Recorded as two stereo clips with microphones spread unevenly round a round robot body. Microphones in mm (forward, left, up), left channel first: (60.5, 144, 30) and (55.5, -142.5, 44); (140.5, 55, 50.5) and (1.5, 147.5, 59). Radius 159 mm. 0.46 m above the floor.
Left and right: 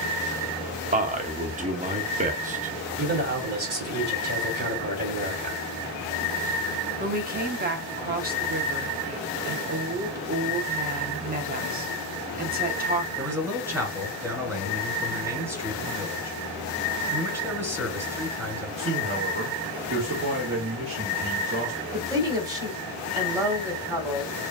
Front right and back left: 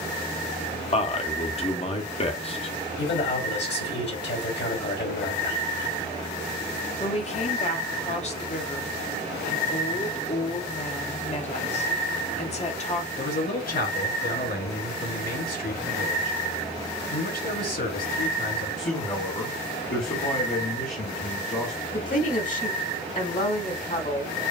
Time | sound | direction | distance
0.9 | a man speaking | 40° right | 0.8 m
3.0 | a man speaking | 30° right | 2.5 m
7.0 | a woman speaking | 40° right | 0.9 m
13.2 | a man speaking | 10° right | 2.5 m
18.8 | a man speaking | 50° right | 1.5 m
21.9 | a woman speaking | 15° right | 2.0 m